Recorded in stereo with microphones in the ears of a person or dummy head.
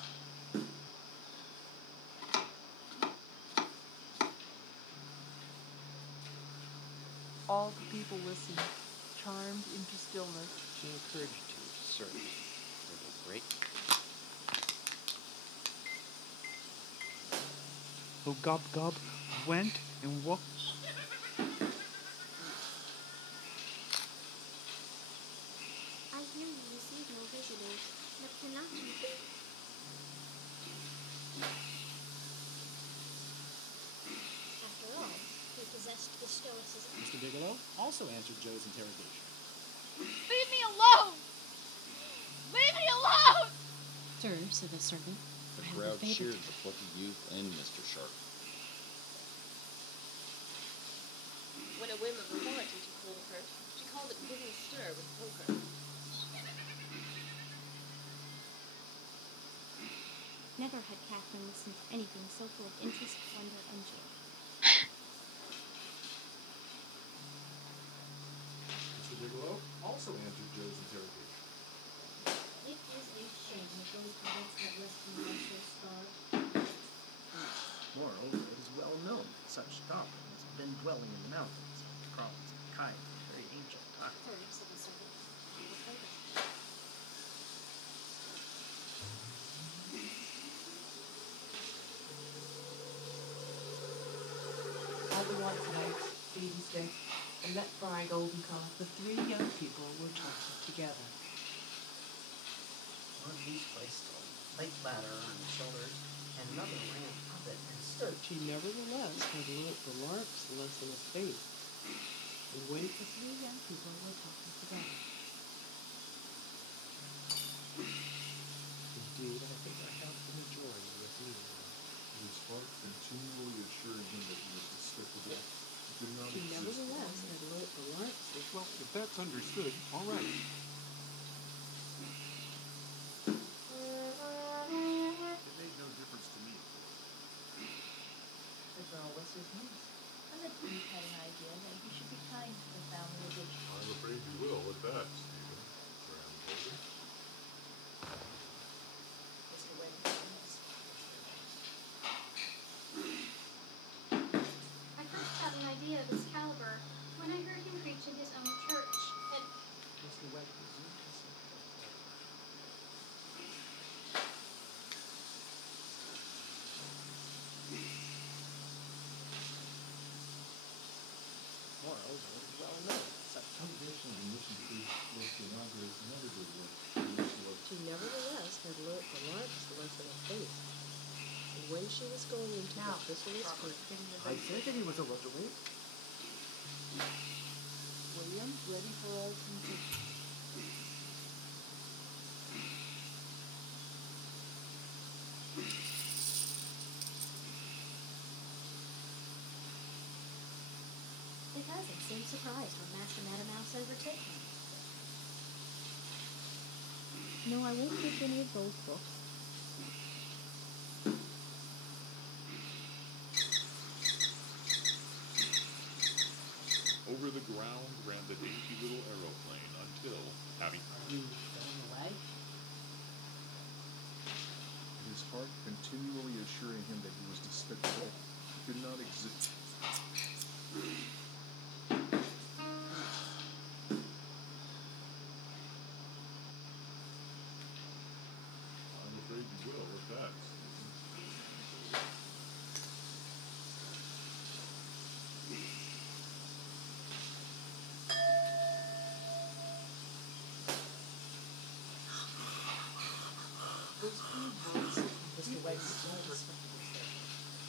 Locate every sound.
2.2 s chopping: 65° left (ahead or behind), 2.5 m
7.5 s a woman speaking: 5° left (ahead or behind), 0.9 m
10.8 s a man speaking: 20° left (ahead or behind), 1.2 m
13.5 s crushing: 40° right (ahead or behind), 0.9 m
15.8 s a microwave: 45° left (ahead or behind), 0.9 m
18.2 s a man speaking: 15° left (ahead or behind), 0.6 m
20.6 s laughter: 30° left (ahead or behind), 2.5 m
23.9 s a camera shutter: 35° left (ahead or behind), 0.6 m
26.1 s a woman speaking: 55° right (ahead or behind), 1.4 m
29.0 s a cowbell: 30° right (ahead or behind), 1.2 m
34.6 s a woman speaking: 30° right (ahead or behind), 1.5 m
37.0 s a man speaking: 40° right (ahead or behind), 0.7 m
40.3 s a shout: 15° left (ahead or behind), 0.6 m
44.2 s a woman speaking: 40° right (ahead or behind), 0.8 m
45.6 s a man speaking: 30° left (ahead or behind), 1.4 m
51.8 s a woman speaking: 5° left (ahead or behind), 1.8 m
56.1 s laughter: 55° right (ahead or behind), 3.5 m
60.6 s a woman speaking: 45° right (ahead or behind), 0.8 m
64.6 s a gasp: centre (ahead or behind), 0.6 m
69.0 s a man speaking: 10° right (ahead or behind), 5 m
72.6 s a woman speaking: 70° right (ahead or behind), 5 m
77.9 s a man speaking: 80° right, 1.3 m
84.2 s a woman speaking: 70° left (ahead or behind), 3.5 m
89.0 s a whoosh: 5° left (ahead or behind), 4.5 m
95.1 s a woman speaking: 15° right (ahead or behind), 6 m
98.8 s a woman speaking: 35° left (ahead or behind), 3 m
103.2 s a man speaking: 25° right (ahead or behind), 6 m
108.2 s a woman speaking: 45° left (ahead or behind), 1.3 m
113.0 s a woman speaking: 65° right (ahead or behind), 1.2 m
117.3 s cutlery clinking: 55° left (ahead or behind), 2 m
119.0 s a man speaking: 60° left (ahead or behind), 1.3 m
122.1 s a man speaking: 40° right (ahead or behind), 3 m
126.3 s a woman speaking: 60° left (ahead or behind), 1.9 m
128.5 s a man speaking: 25° left (ahead or behind), 1.5 m
133.7 s a flute: 35° right (ahead or behind), 5 m
135.4 s a man speaking: 75° right (ahead or behind), 1.1 m
138.8 s a woman speaking: 15° right (ahead or behind), 4 m
143.7 s a man speaking: 60° left (ahead or behind), 3.5 m
148.0 s an explosion: 5° right (ahead or behind), 0.6 m
149.5 s a man speaking: 60° right (ahead or behind), 5 m
155.0 s a woman speaking: 60° right (ahead or behind), 5 m
158.4 s a clink: centre (ahead or behind), 0.8 m
160.0 s a man speaking: 5° left (ahead or behind), 2.5 m
164.9 s a finger snap: 35° left (ahead or behind), 1.2 m
171.8 s a man speaking: 80° left, 1.5 m
173.6 s a man speaking: 50° right (ahead or behind), 2.5 m
177.7 s a woman speaking: 15° right (ahead or behind), 1.6 m
182.8 s a woman speaking: 25° right (ahead or behind), 2.5 m
184.2 s a man speaking: 45° left (ahead or behind), 1.1 m
185.6 s a finger snap: 75° left (ahead or behind), 2.5 m
188.1 s a woman speaking: 40° right (ahead or behind), 1.4 m
189.9 s a pop: 40° right (ahead or behind), 4 m
195.7 s a dropped coin: 25° right (ahead or behind), 1.7 m
201.5 s a woman speaking: 25° right (ahead or behind), 2 m
207.4 s a woman speaking: 85° left, 0.6 m
213.3 s an alarm: 65° left (ahead or behind), 2.5 m
217.1 s a man speaking: 30° right (ahead or behind), 1.3 m
220.9 s a man speaking: 35° right (ahead or behind), 3 m
225.0 s a man speaking: 5° right (ahead or behind), 1.2 m
229.4 s scissors: 75° right (ahead or behind), 1.3 m
232.6 s a guitar: 30° right (ahead or behind), 5.5 m
238.9 s a man speaking: 55° right (ahead or behind), 2 m
242.8 s a finger snap: 5° left (ahead or behind), 1.2 m
248.1 s a chime: 55° right (ahead or behind), 4.5 m
252.0 s breathing: 70° right (ahead or behind), 3.5 m
254.0 s a woman speaking: 20° right (ahead or behind), 5.5 m
255.3 s a man speaking: 30° left (ahead or behind), 3 m